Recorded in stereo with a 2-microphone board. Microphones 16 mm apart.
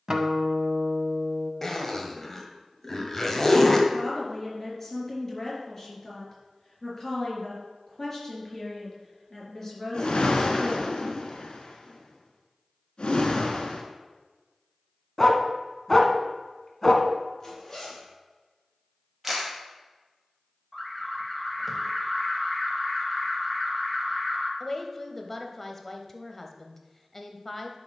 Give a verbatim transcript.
It probably had meant something dreadful, she thought, recalling the "question period" at Miss Rosamond's school. Away flew the butterfly's wife to her husband, and in five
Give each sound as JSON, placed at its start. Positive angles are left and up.
{"t": 0.1, "sound": "a guitar", "side_deg": -30, "distance_m": 0.9}
{"t": 1.6, "sound": "a zipper", "side_deg": 25, "distance_m": 1.3}
{"t": 3.9, "sound": "a woman speaking", "side_deg": 20, "distance_m": 4.0}
{"t": 9.9, "sound": "a whoosh", "side_deg": 70, "distance_m": 1.7}
{"t": 15.2, "sound": "a dog barking", "side_deg": 20, "distance_m": 1.1}
{"t": 17.4, "sound": "a zipper", "side_deg": 20, "distance_m": 3.5}
{"t": 19.2, "sound": "a camera shutter", "side_deg": -15, "distance_m": 4.0}
{"t": 20.7, "sound": "an alarm", "side_deg": 5, "distance_m": 1.5}
{"t": 24.6, "sound": "a woman speaking", "side_deg": 20, "distance_m": 1.0}